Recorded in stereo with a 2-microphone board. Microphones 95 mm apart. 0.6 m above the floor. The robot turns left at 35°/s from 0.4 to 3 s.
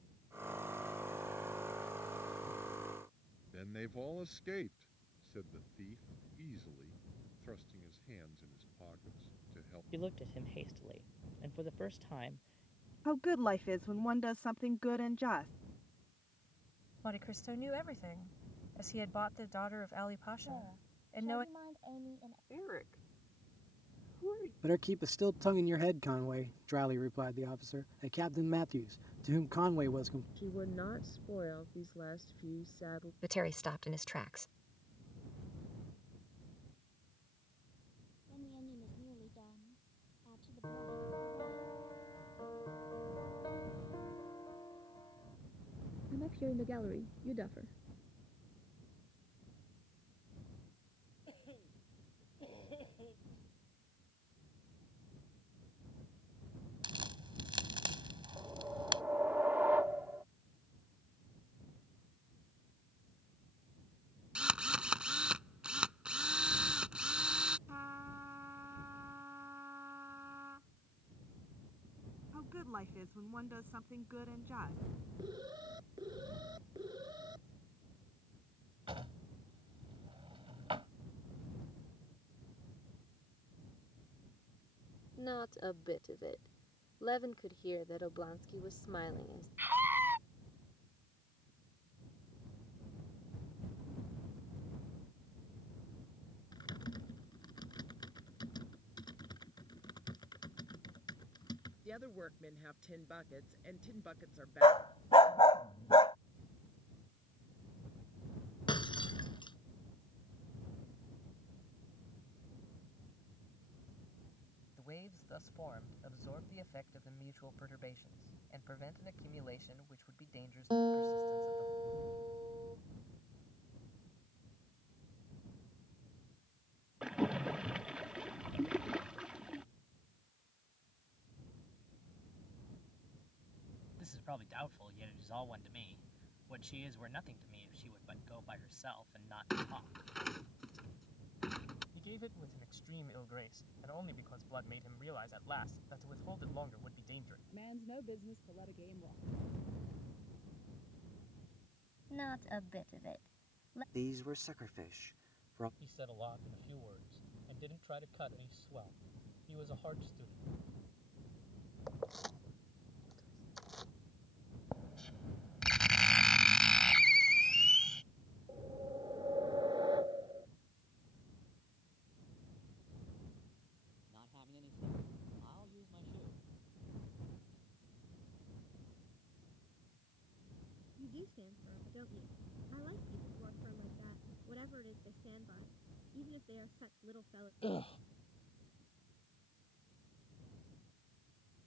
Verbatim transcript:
"Then they've all escaped," said the thief easily, thrusting his hands in his pockets to help. He looked at him hastily, and for the first time, "How good life is when one does something good and just." Monte Cristo knew everything, as he had bought the daughter of Ali Pasha, uh, and knowing mind Amy and Eric. "Better keep a still tongue in your head, Conway," dryly replied the officer, and Captain Matthews, to whom Conway was com- She would not spoil these last few sad... Lettieri stopped in his tracks. When the onion is nearly done, add to the boiling water. I'm up here in the gallery. You duffer. Good life is when one does something good and just. Not a bit of it. Levin could hear that Oblonsky was smiling as... The other workmen have tin buckets, and tin buckets are better. The waves thus formed absorb the effect of the mutual perturbations, and prevent an accumulation which would be dangerous to the persistence of the... This is probably doubtful, yet it is all one to me. What she is were nothing to me if she would but go by herself and not talk. He gave it with an extreme ill grace, and only because blood made him realize at last that to withhold it longer would be dangerous. A man's no business to let a game walk. Not a bit of it. Le- These were suckerfish. For he said a lot in a few words, and didn't try to cut any swell. He was a hard student. Having any fun, I'll use my shoe. You do stand firm, don't you? I like people who are firm like that, whatever it is they stand by, even if they are such little fellows. Ugh.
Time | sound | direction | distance
3.5 | a man speaking | 5° right (ahead or behind) | ?
9.9 | a man speaking | centre (ahead or behind) | ?
13.1 | a woman speaking | 15° left (ahead or behind) | ?
17.0 | a woman speaking | 30° left (ahead or behind) | ?
20.4 | a woman speaking | 50° right (ahead or behind) | ?
22.5 | a woman speaking | 25° left (ahead or behind) | ?
24.6 | a man speaking | 35° right (ahead or behind) | ?
30.4 | a woman speaking | 50° left (ahead or behind) | ?
33.2 | a woman speaking | 5° left (ahead or behind) | ?
38.3 | a woman speaking | 60° left (ahead or behind) | ?
40.6 | a piano | 50° left (ahead or behind) | ?
46.1 | a woman speaking | 10° right (ahead or behind) | ?
51.3 | a cough | 65° left (ahead or behind) | ?
56.8 | a crack | 60° right (ahead or behind) | ?
58.4 | a whoosh | 20° right (ahead or behind) | ?
64.3 | a drill | 10° right (ahead or behind) | ?
67.7 | a trumpet | 25° right (ahead or behind) | ?
72.3 | a woman speaking | 25° right (ahead or behind) | ?
75.2 | an alarm | 45° right (ahead or behind) | ?
78.9 | a drawer | 70° right (ahead or behind) | ?
85.2 | a woman speaking | 50° left (ahead or behind) | ?
89.6 | a scream | 20° right (ahead or behind) | ?
96.5 | typing on a keyboard | 45° left (ahead or behind) | ?
101.8 | a woman speaking | 10° right (ahead or behind) | ?
104.6 | a dog barking | 75° left (ahead or behind) | ?
108.7 | breaking glass | 55° left (ahead or behind) | ?
114.8 | a man speaking | 30° left (ahead or behind) | ?
120.7 | a guitar | 55° right (ahead or behind) | ?
127.0 | a splash | 10° right (ahead or behind) | ?
134.0 | a man speaking | 5° right (ahead or behind) | ?
139.5 | a clunk | centre (ahead or behind) | ?
141.9 | a man speaking | 45° left (ahead or behind) | ?
147.5 | a woman speaking | 80° left | ?
152.1 | a woman speaking | 15° left (ahead or behind) | ?
153.9 | a man speaking | 35° right (ahead or behind) | ?
155.8 | a man speaking | 75° right (ahead or behind) | ?
161.9 | keys jangling | centre (ahead or behind) | ?
164.7 | writing | 5° left (ahead or behind) | ?
168.5 | a whoosh | 55° right (ahead or behind) | ?
174.1 | a man speaking | 60° right (ahead or behind) | ?
181.0 | a woman speaking | 65° right (ahead or behind) | ?
187.6 | a gasp | 80° left | ?